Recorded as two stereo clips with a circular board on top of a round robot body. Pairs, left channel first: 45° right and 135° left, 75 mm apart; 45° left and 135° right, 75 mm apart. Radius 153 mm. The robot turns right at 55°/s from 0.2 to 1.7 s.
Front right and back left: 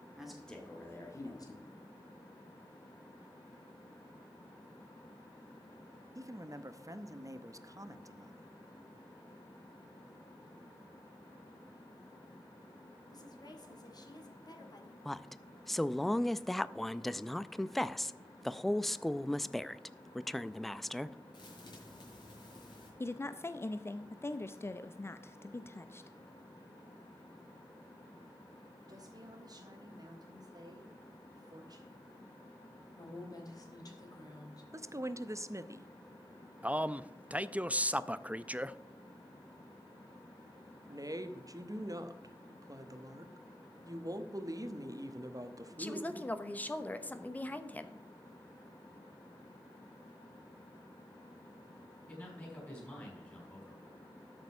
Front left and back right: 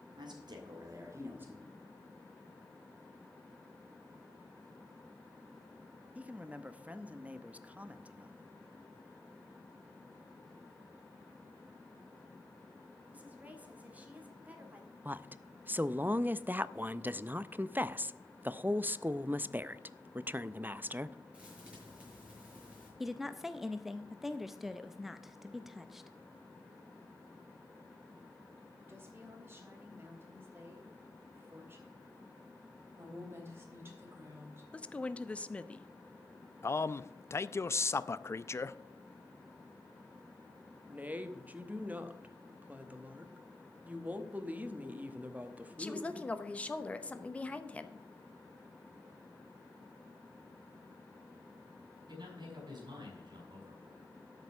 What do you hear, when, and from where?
0.2 s a man speaking: 140° right, 2 m; by 1.6 s 60° right, 2 m
6.2 s a man speaking: 160° left, 0.9 m
13.1 s a woman speaking: 70° right, 2 m
15.1 s a woman speaking: 130° right, 0.6 m
21.3 s a thud: 60° right, 6 m
23.0 s a woman speaking: 55° right, 0.7 m
28.9 s a woman speaking: 155° left, 2.0 m
33.0 s a woman speaking: 80° right, 3.5 m
34.7 s a woman speaking: 110° left, 0.9 m
36.6 s a man speaking: 75° left, 0.6 m
40.9 s a woman speaking: 160° left, 1.2 m
45.8 s a woman speaking: 5° right, 1.2 m
52.1 s a man speaking: 110° right, 4.5 m